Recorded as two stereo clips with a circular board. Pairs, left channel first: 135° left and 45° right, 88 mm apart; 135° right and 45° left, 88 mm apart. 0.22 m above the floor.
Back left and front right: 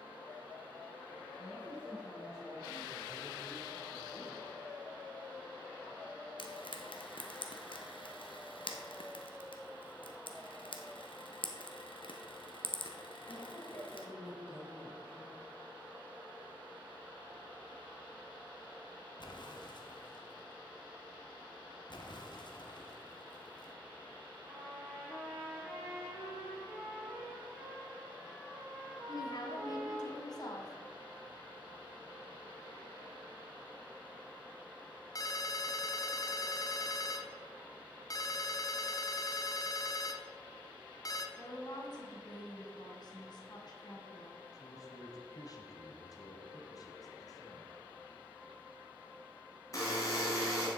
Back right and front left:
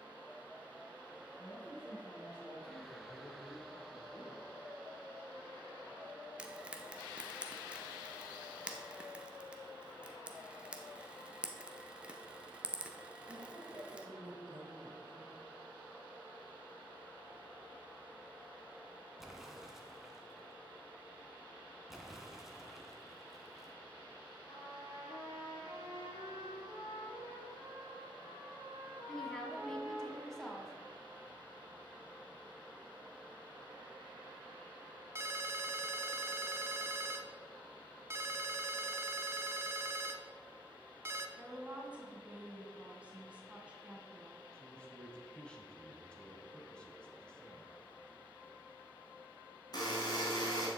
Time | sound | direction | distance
1.4 | a man speaking | 175° right | 3 m
6.4 | frying | 125° left | 1.2 m
13.3 | a woman speaking | 70° left | 2 m
19.2 | an explosion | 130° left | 1.3 m
24.5 | a trumpet | 130° right | 3.5 m
29.1 | a woman speaking | 140° left | 1.7 m
35.1 | a ringtone | 100° left | 0.7 m
41.4 | a woman speaking | 120° left | 2.5 m
44.5 | a man speaking | 150° left | 1.4 m
49.7 | a buzzer | 175° right | 3 m